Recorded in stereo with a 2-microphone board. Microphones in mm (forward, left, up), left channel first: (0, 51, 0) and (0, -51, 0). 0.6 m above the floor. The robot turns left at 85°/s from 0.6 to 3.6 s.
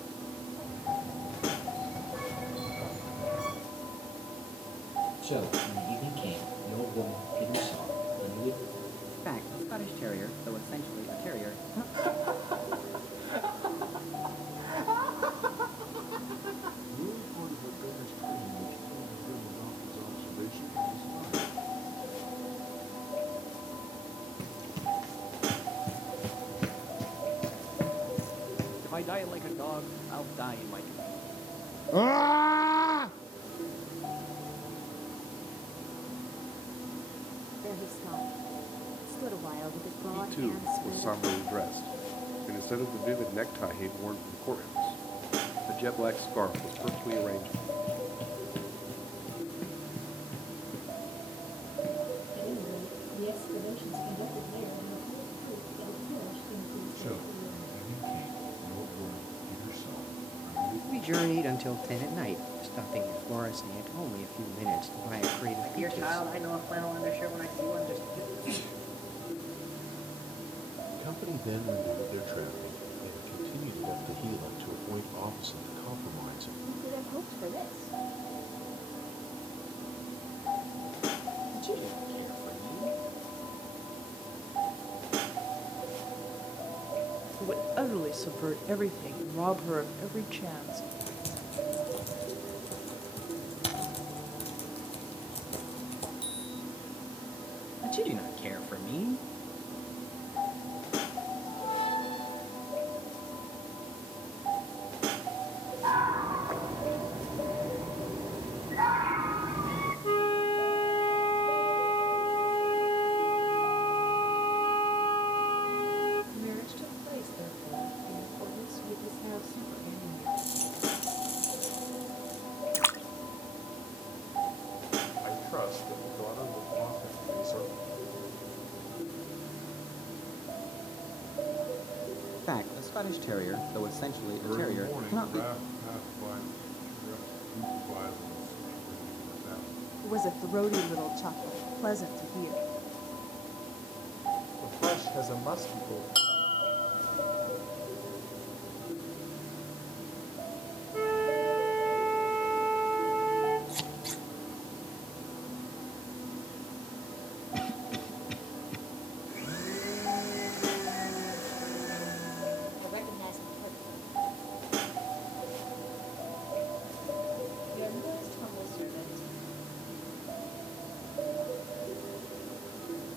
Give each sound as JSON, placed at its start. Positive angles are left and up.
{"t": 5.2, "sound": "a man speaking", "side_deg": 75, "distance_m": 8.0}
{"t": 7.5, "sound": "a snare drum", "side_deg": 90, "distance_m": 4.5}
{"t": 9.2, "sound": "a man speaking", "side_deg": 20, "distance_m": 1.1}
{"t": 11.9, "sound": "laughter", "side_deg": -50, "distance_m": 2.5}
{"t": 16.9, "sound": "a man speaking", "side_deg": -45, "distance_m": 1.9}
{"t": 24.4, "sound": "running footsteps", "side_deg": -45, "distance_m": 2.5}
{"t": 28.8, "sound": "a man speaking", "side_deg": 20, "distance_m": 0.6}
{"t": 31.9, "sound": "a scream", "side_deg": 35, "distance_m": 0.6}
{"t": 37.6, "sound": "a woman speaking", "side_deg": -25, "distance_m": 1.7}
{"t": 40.1, "sound": "a man speaking", "side_deg": 15, "distance_m": 1.2}
{"t": 46.5, "sound": "running footsteps", "side_deg": 0, "distance_m": 0.5}
{"t": 52.4, "sound": "a woman speaking", "side_deg": 85, "distance_m": 8.5}
{"t": 57.0, "sound": "a man speaking", "side_deg": -35, "distance_m": 4.0}
{"t": 60.9, "sound": "a man speaking", "side_deg": 0, "distance_m": 0.9}
{"t": 65.6, "sound": "a man speaking", "side_deg": -25, "distance_m": 3.5}
{"t": 68.2, "sound": "a sneeze", "side_deg": 20, "distance_m": 7.5}
{"t": 70.9, "sound": "a man speaking", "side_deg": -65, "distance_m": 1.7}
{"t": 76.7, "sound": "a woman speaking", "side_deg": -35, "distance_m": 1.3}
{"t": 81.5, "sound": "a man speaking", "side_deg": 60, "distance_m": 1.7}
{"t": 87.4, "sound": "a woman speaking", "side_deg": 0, "distance_m": 0.9}
{"t": 90.9, "sound": "typing on a keyboard", "side_deg": 80, "distance_m": 3.0}
{"t": 96.2, "sound": "a bicycle bell", "side_deg": 60, "distance_m": 3.5}
{"t": 97.8, "sound": "a man speaking", "side_deg": 15, "distance_m": 0.7}
{"t": 101.5, "sound": "a squeak", "side_deg": 70, "distance_m": 1.5}
{"t": 105.8, "sound": "a scream", "side_deg": -50, "distance_m": 5.5}
{"t": 110.0, "sound": "a flute", "side_deg": 60, "distance_m": 0.9}
{"t": 116.3, "sound": "a woman speaking", "side_deg": -45, "distance_m": 3.5}
{"t": 120.4, "sound": "a rattle", "side_deg": 70, "distance_m": 1.3}
{"t": 122.7, "sound": "a splash", "side_deg": 25, "distance_m": 0.5}
{"t": 125.2, "sound": "a man speaking", "side_deg": 35, "distance_m": 1.9}
{"t": 132.5, "sound": "a man speaking", "side_deg": 40, "distance_m": 0.8}
{"t": 134.4, "sound": "a man speaking", "side_deg": -25, "distance_m": 3.5}
{"t": 140.0, "sound": "a woman speaking", "side_deg": 35, "distance_m": 0.7}
{"t": 144.6, "sound": "a man speaking", "side_deg": 40, "distance_m": 1.8}
{"t": 146.2, "sound": "a bell", "side_deg": 55, "distance_m": 1.0}
{"t": 150.9, "sound": "a flute", "side_deg": -10, "distance_m": 2.5}
{"t": 153.7, "sound": "scissors", "side_deg": 0, "distance_m": 2.0}
{"t": 157.5, "sound": "a cough", "side_deg": 5, "distance_m": 1.5}
{"t": 159.3, "sound": "a blender", "side_deg": 30, "distance_m": 1.8}
{"t": 162.8, "sound": "a woman speaking", "side_deg": 60, "distance_m": 2.5}
{"t": 167.7, "sound": "a woman speaking", "side_deg": 80, "distance_m": 3.0}